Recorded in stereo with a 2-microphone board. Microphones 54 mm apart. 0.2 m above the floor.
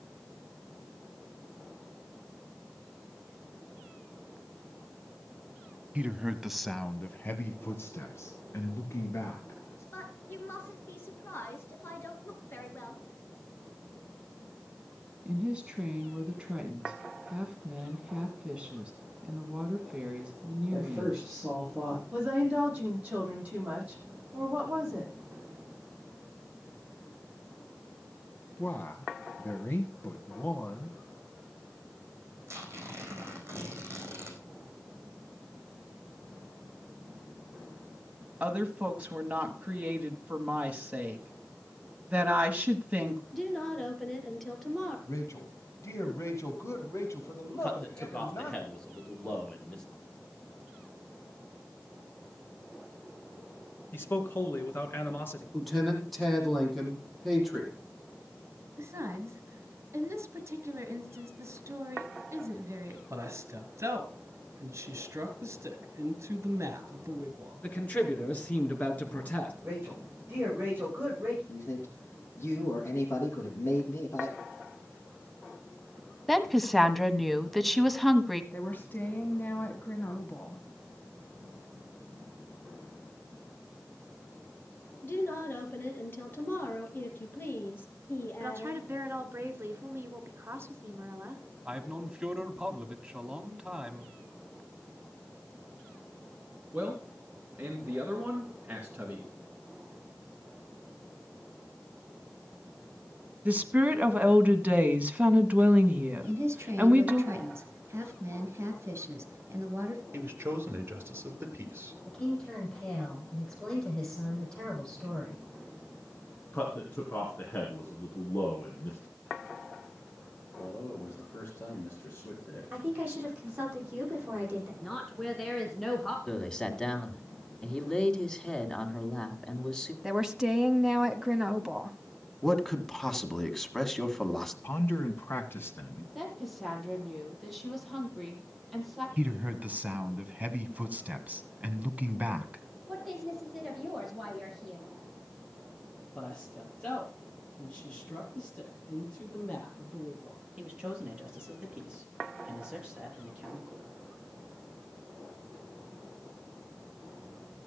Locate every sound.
6.0 s a man speaking: 25° right (ahead or behind), 1.2 m; by 9.8 s 50° left (ahead or behind), 3.5 m
9.9 s a woman speaking: 40° left (ahead or behind), 4 m
15.2 s a woman speaking: 20° right (ahead or behind), 1.5 m
20.7 s a woman speaking: 15° right (ahead or behind), 8 m
22.1 s a woman speaking: 25° right (ahead or behind), 9 m
28.6 s a man speaking: 30° left (ahead or behind), 1.3 m
32.5 s tearing paper: 50° right (ahead or behind), 4.5 m
38.4 s a woman speaking: 25° right (ahead or behind), 1.3 m
43.3 s a woman speaking: 5° left (ahead or behind), 4.5 m
45.1 s a man speaking: 60° left (ahead or behind), 4.5 m
47.6 s a man speaking: 15° left (ahead or behind), 3.5 m
53.9 s a man speaking: 40° left (ahead or behind), 3 m
55.5 s a man speaking: centre (ahead or behind), 6 m
58.8 s a woman speaking: 55° right (ahead or behind), 3 m
63.1 s a man speaking: 55° right (ahead or behind), 2.5 m
67.6 s a man speaking: 25° left (ahead or behind), 3.5 m
69.6 s a man speaking: 35° right (ahead or behind), 9.5 m
71.5 s a man speaking: 40° left (ahead or behind), 5 m
76.3 s a woman speaking: centre (ahead or behind), 1.1 m
78.5 s a woman speaking: 35° left (ahead or behind), 1.9 m
85.0 s a woman speaking: 40° left (ahead or behind), 4.5 m
88.4 s a woman speaking: 45° right (ahead or behind), 2 m
91.7 s a man speaking: 10° right (ahead or behind), 1.4 m
96.7 s a man speaking: 25° right (ahead or behind), 2 m
103.5 s a woman speaking: 30° right (ahead or behind), 1.5 m
106.2 s a woman speaking: 50° right (ahead or behind), 3 m
110.1 s a man speaking: 45° right (ahead or behind), 3 m
112.0 s a woman speaking: 15° left (ahead or behind), 8 m
116.5 s a man speaking: 30° left (ahead or behind), 3 m
120.6 s a man speaking: 30° left (ahead or behind), 5 m
122.7 s a woman speaking: 30° right (ahead or behind), 8.5 m
124.8 s a woman speaking: 5° left (ahead or behind), 1.8 m
126.3 s a man speaking: 10° left (ahead or behind), 2.0 m
130.0 s a woman speaking: 10° right (ahead or behind), 1.0 m
132.4 s a man speaking: 5° left (ahead or behind), 1.5 m
134.6 s a man speaking: 45° left (ahead or behind), 1.4 m
136.2 s a woman speaking: centre (ahead or behind), 5 m
139.2 s a man speaking: 25° right (ahead or behind), 1.5 m
142.9 s a woman speaking: 5° right (ahead or behind), 8.5 m
146.2 s a man speaking: 20° left (ahead or behind), 4.5 m
150.6 s a man speaking: 20° right (ahead or behind), 5.5 m